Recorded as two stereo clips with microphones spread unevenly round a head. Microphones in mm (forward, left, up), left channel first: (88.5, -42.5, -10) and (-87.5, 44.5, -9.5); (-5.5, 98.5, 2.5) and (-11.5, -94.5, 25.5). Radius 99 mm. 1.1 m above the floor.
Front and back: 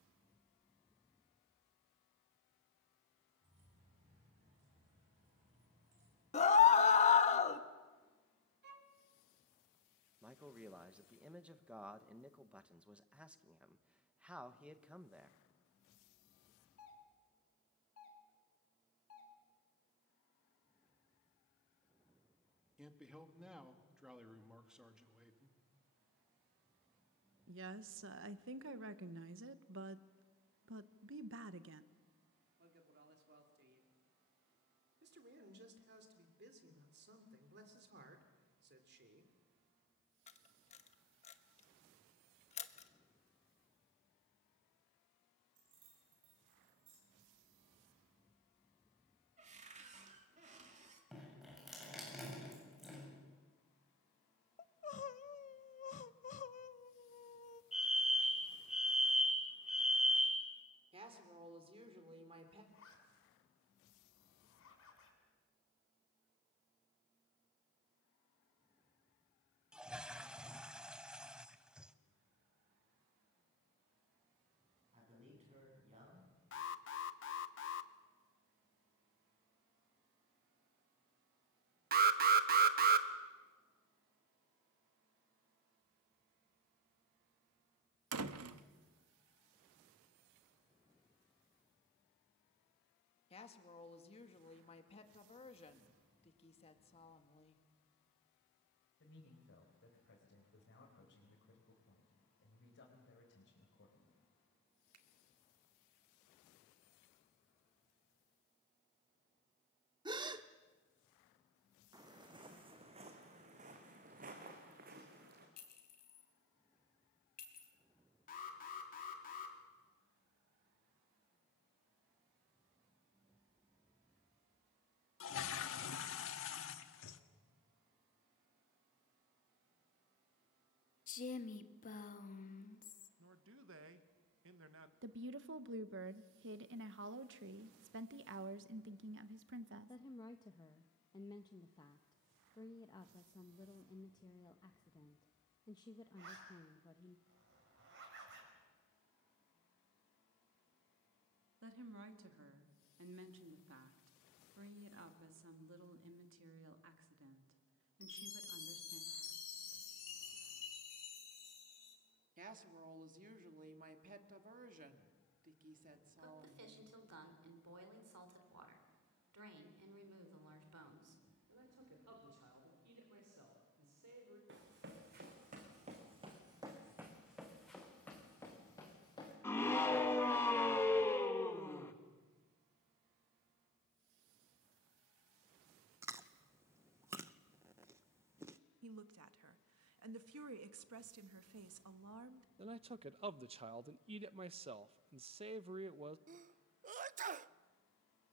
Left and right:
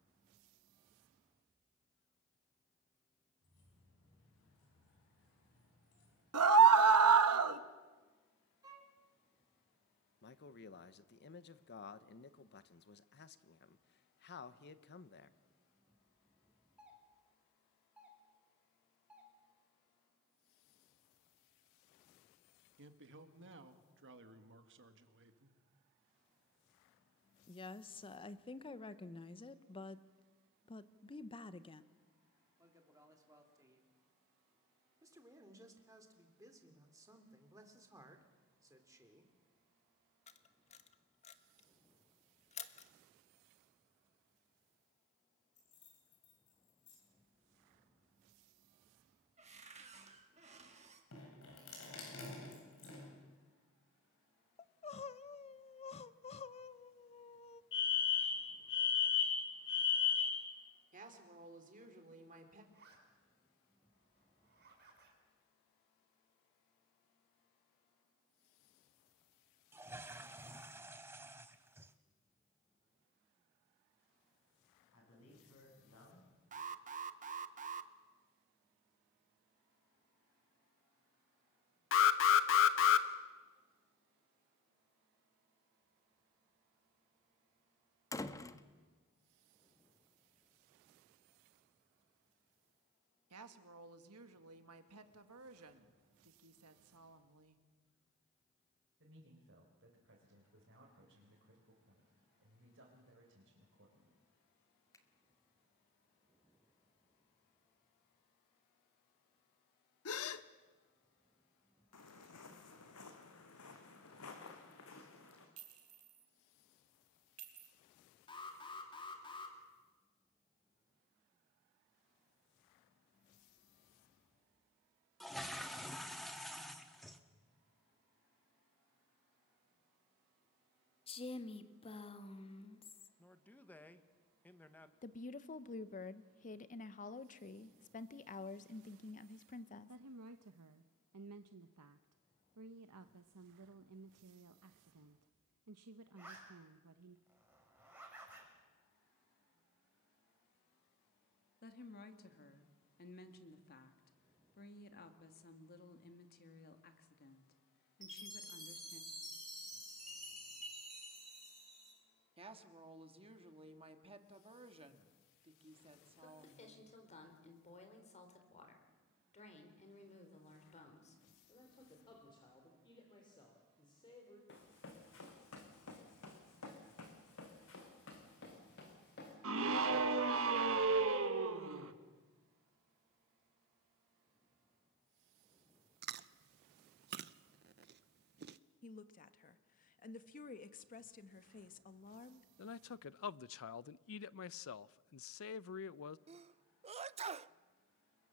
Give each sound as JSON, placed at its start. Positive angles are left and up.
{"t": 3.4, "sound": "keys jangling", "azimuth_deg": 95, "distance_m": 7.5}
{"t": 6.3, "sound": "a scream", "azimuth_deg": -85, "distance_m": 1.6}
{"t": 8.6, "sound": "a violin", "azimuth_deg": -165, "distance_m": 3.0}
{"t": 10.2, "sound": "a man speaking", "azimuth_deg": 70, "distance_m": 1.1}
{"t": 16.8, "sound": "a doorbell", "azimuth_deg": -5, "distance_m": 3.0}
{"t": 22.8, "sound": "a man speaking", "azimuth_deg": -120, "distance_m": 2.0}
{"t": 27.5, "sound": "a woman speaking", "azimuth_deg": 145, "distance_m": 1.1}
{"t": 32.6, "sound": "a man speaking", "azimuth_deg": -165, "distance_m": 3.5}
{"t": 35.0, "sound": "a man speaking", "azimuth_deg": -165, "distance_m": 3.0}
{"t": 40.3, "sound": "a camera shutter", "azimuth_deg": 30, "distance_m": 1.3}
{"t": 45.5, "sound": "keys jangling", "azimuth_deg": 120, "distance_m": 9.5}
{"t": 49.4, "sound": "a cupboard door", "azimuth_deg": -150, "distance_m": 2.5}
{"t": 51.1, "sound": "dripping", "azimuth_deg": 65, "distance_m": 8.5}
{"t": 54.6, "sound": "crying", "azimuth_deg": 30, "distance_m": 0.6}
{"t": 57.7, "sound": "a fire alarm", "azimuth_deg": 65, "distance_m": 5.5}
{"t": 60.9, "sound": "a woman speaking", "azimuth_deg": -145, "distance_m": 3.5}
{"t": 62.7, "sound": "a zipper", "azimuth_deg": -50, "distance_m": 6.0}
{"t": 69.7, "sound": "a toilet flushing", "azimuth_deg": -125, "distance_m": 1.0}
{"t": 74.9, "sound": "a man speaking", "azimuth_deg": 95, "distance_m": 10.0}
{"t": 76.5, "sound": "an alarm", "azimuth_deg": -40, "distance_m": 1.0}
{"t": 81.9, "sound": "an alarm", "azimuth_deg": 105, "distance_m": 1.2}
{"t": 88.1, "sound": "a door slam", "azimuth_deg": 165, "distance_m": 1.0}
{"t": 93.3, "sound": "a woman speaking", "azimuth_deg": -90, "distance_m": 2.0}
{"t": 99.0, "sound": "a man speaking", "azimuth_deg": -60, "distance_m": 4.5}
{"t": 104.9, "sound": "a finger snap", "azimuth_deg": 165, "distance_m": 2.0}
{"t": 110.0, "sound": "a gasp", "azimuth_deg": 85, "distance_m": 1.0}
{"t": 111.9, "sound": "footsteps", "azimuth_deg": 80, "distance_m": 3.0}
{"t": 115.6, "sound": "a clink", "azimuth_deg": -75, "distance_m": 4.0}
{"t": 118.3, "sound": "an alarm", "azimuth_deg": 25, "distance_m": 3.0}
{"t": 125.2, "sound": "a toilet flushing", "azimuth_deg": 0, "distance_m": 1.4}
{"t": 131.1, "sound": "a woman speaking", "azimuth_deg": 25, "distance_m": 1.5}
{"t": 133.2, "sound": "a man speaking", "azimuth_deg": 165, "distance_m": 1.5}
{"t": 135.0, "sound": "a woman speaking", "azimuth_deg": 130, "distance_m": 1.1}
{"t": 139.9, "sound": "a woman speaking", "azimuth_deg": -100, "distance_m": 0.8}
{"t": 146.2, "sound": "a zipper", "azimuth_deg": -175, "distance_m": 6.5}
{"t": 151.6, "sound": "a woman speaking", "azimuth_deg": 125, "distance_m": 2.0}
{"t": 158.0, "sound": "a chime", "azimuth_deg": 0, "distance_m": 8.0}
{"t": 162.4, "sound": "a woman speaking", "azimuth_deg": -155, "distance_m": 1.7}
{"t": 166.2, "sound": "a woman speaking", "azimuth_deg": 145, "distance_m": 4.0}
{"t": 171.5, "sound": "a man speaking", "azimuth_deg": 155, "distance_m": 3.5}
{"t": 174.5, "sound": "running footsteps", "azimuth_deg": 120, "distance_m": 5.0}
{"t": 179.4, "sound": "a scream", "azimuth_deg": -105, "distance_m": 2.0}
{"t": 186.0, "sound": "chewing", "azimuth_deg": -130, "distance_m": 0.6}
{"t": 188.8, "sound": "a woman speaking", "azimuth_deg": 140, "distance_m": 1.1}
{"t": 192.6, "sound": "a man speaking", "azimuth_deg": 90, "distance_m": 0.6}
{"t": 196.3, "sound": "a sneeze", "azimuth_deg": -155, "distance_m": 0.5}